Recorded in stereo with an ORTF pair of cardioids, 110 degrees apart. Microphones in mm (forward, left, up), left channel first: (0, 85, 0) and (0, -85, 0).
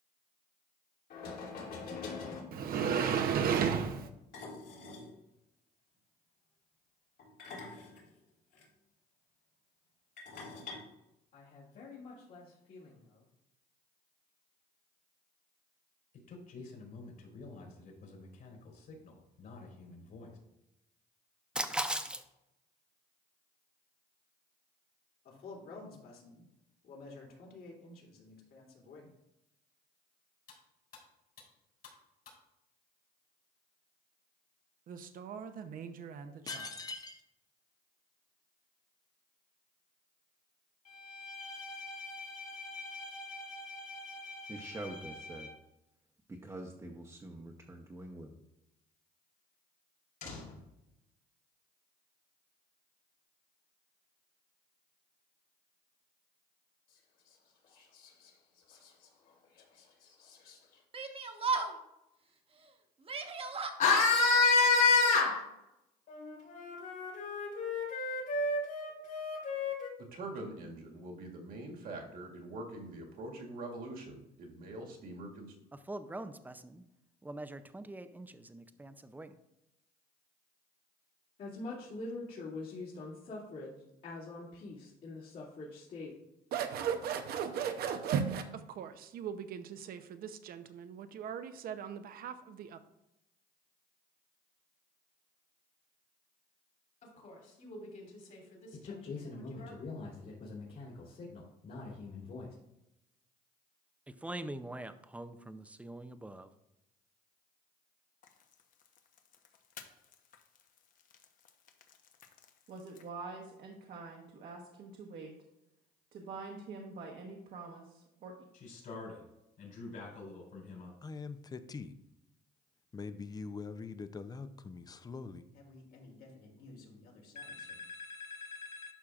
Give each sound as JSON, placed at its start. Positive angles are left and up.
{"t": 1.1, "sound": "knocking", "azimuth_deg": 65, "distance_m": 3.0}
{"t": 2.5, "sound": "a sliding door", "azimuth_deg": -65, "distance_m": 0.7}
{"t": 4.3, "sound": "dishes clattering", "azimuth_deg": 70, "distance_m": 4.0}
{"t": 11.3, "sound": "a man speaking", "azimuth_deg": 65, "distance_m": 2.5}
{"t": 16.1, "sound": "a man speaking", "azimuth_deg": 60, "distance_m": 4.0}
{"t": 21.6, "sound": "a splash", "azimuth_deg": -5, "distance_m": 0.6}
{"t": 25.2, "sound": "a man speaking", "azimuth_deg": 65, "distance_m": 3.0}
{"t": 30.5, "sound": "cutlery clinking", "azimuth_deg": 60, "distance_m": 3.5}
{"t": 34.9, "sound": "a man speaking", "azimuth_deg": -60, "distance_m": 0.8}
{"t": 36.5, "sound": "dishes clattering", "azimuth_deg": 20, "distance_m": 0.6}
{"t": 40.9, "sound": "a violin", "azimuth_deg": 50, "distance_m": 2.5}
{"t": 44.5, "sound": "a man speaking", "azimuth_deg": -20, "distance_m": 0.9}
{"t": 50.2, "sound": "a door slam", "azimuth_deg": 60, "distance_m": 4.0}
{"t": 56.9, "sound": "whispering", "azimuth_deg": 70, "distance_m": 3.0}
{"t": 60.9, "sound": "a shout", "azimuth_deg": -35, "distance_m": 1.2}
{"t": 63.8, "sound": "a scream", "azimuth_deg": 55, "distance_m": 3.5}
{"t": 66.1, "sound": "a flute", "azimuth_deg": 55, "distance_m": 4.0}
{"t": 70.0, "sound": "a man speaking", "azimuth_deg": -65, "distance_m": 1.9}
{"t": 75.7, "sound": "a man speaking", "azimuth_deg": -10, "distance_m": 0.5}
{"t": 81.4, "sound": "a woman speaking", "azimuth_deg": 60, "distance_m": 2.5}
{"t": 86.5, "sound": "scissors", "azimuth_deg": -70, "distance_m": 0.7}
{"t": 88.5, "sound": "a woman speaking", "azimuth_deg": -65, "distance_m": 0.7}
{"t": 97.0, "sound": "a woman speaking", "azimuth_deg": 50, "distance_m": 3.0}
{"t": 98.7, "sound": "a man speaking", "azimuth_deg": 55, "distance_m": 2.5}
{"t": 104.1, "sound": "a man speaking", "azimuth_deg": -10, "distance_m": 0.5}
{"t": 108.2, "sound": "frying", "azimuth_deg": 55, "distance_m": 1.0}
{"t": 112.7, "sound": "a woman speaking", "azimuth_deg": -65, "distance_m": 1.3}
{"t": 118.5, "sound": "a man speaking", "azimuth_deg": 60, "distance_m": 4.0}
{"t": 121.0, "sound": "a man speaking", "azimuth_deg": 25, "distance_m": 0.5}
{"t": 125.5, "sound": "a man speaking", "azimuth_deg": 70, "distance_m": 2.5}
{"t": 127.3, "sound": "a phone ringing", "azimuth_deg": 40, "distance_m": 1.3}